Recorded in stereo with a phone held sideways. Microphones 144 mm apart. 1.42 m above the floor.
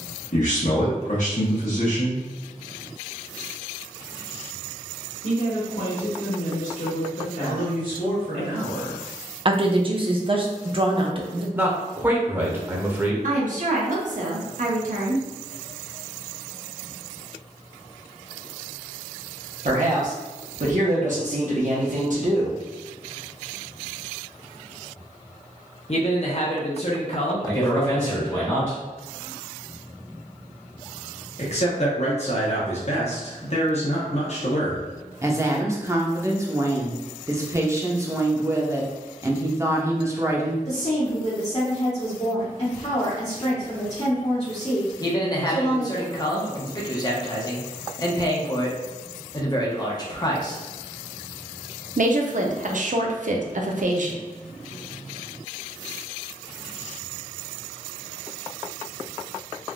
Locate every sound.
0.3 s a man speaking: 60° left (ahead or behind), 0.9 m
5.2 s a woman speaking: 70° left (ahead or behind), 1.0 m
7.4 s a man speaking: 60° right (ahead or behind), 1.5 m
9.4 s a woman speaking: 40° right (ahead or behind), 0.5 m
11.6 s a man speaking: 15° right (ahead or behind), 0.9 m
13.2 s a woman speaking: 60° right (ahead or behind), 0.9 m
19.6 s a man speaking: 65° right (ahead or behind), 0.9 m
25.9 s a man speaking: 45° left (ahead or behind), 0.6 m
27.4 s a man speaking: 25° left (ahead or behind), 1.6 m
31.4 s a man speaking: 50° left (ahead or behind), 0.7 m
35.2 s a woman speaking: 20° right (ahead or behind), 0.6 m
40.6 s a woman speaking: 40° left (ahead or behind), 1.2 m
45.0 s a man speaking: 25° left (ahead or behind), 0.8 m
52.0 s a woman speaking: 65° right (ahead or behind), 0.5 m